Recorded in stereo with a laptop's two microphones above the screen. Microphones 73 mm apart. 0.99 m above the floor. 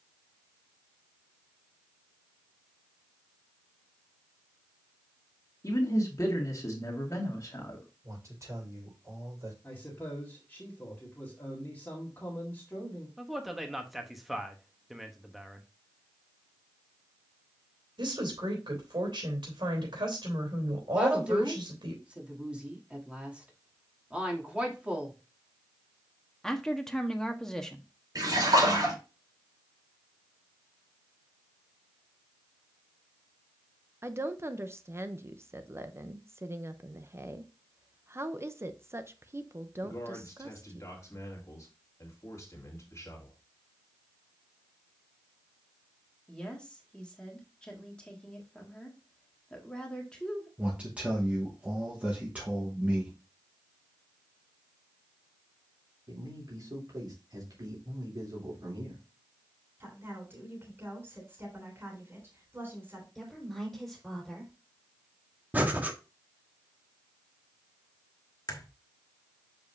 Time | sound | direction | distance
5.6 | a man speaking | 45° left (ahead or behind) | 1.9 m
8.0 | a man speaking | 40° right (ahead or behind) | 5 m
9.6 | a man speaking | 30° left (ahead or behind) | 1.7 m
13.2 | a man speaking | centre (ahead or behind) | 0.9 m
18.0 | a woman speaking | 85° right | 3 m
20.9 | a woman speaking | 15° right (ahead or behind) | 2.5 m
26.4 | a man speaking | 5° left (ahead or behind) | 1.3 m
28.1 | a splash | 55° right (ahead or behind) | 4 m
34.0 | a woman speaking | 35° right (ahead or behind) | 0.6 m
39.8 | a man speaking | 40° left (ahead or behind) | 2 m
46.3 | a woman speaking | 10° left (ahead or behind) | 1.5 m
50.6 | a man speaking | 15° right (ahead or behind) | 1.2 m
56.1 | a man speaking | 55° right (ahead or behind) | 3 m
59.8 | a woman speaking | 30° right (ahead or behind) | 3 m
63.1 | a woman speaking | 5° left (ahead or behind) | 4.5 m
65.5 | breathing | 20° right (ahead or behind) | 1.3 m
68.5 | a crack | 50° left (ahead or behind) | 1.1 m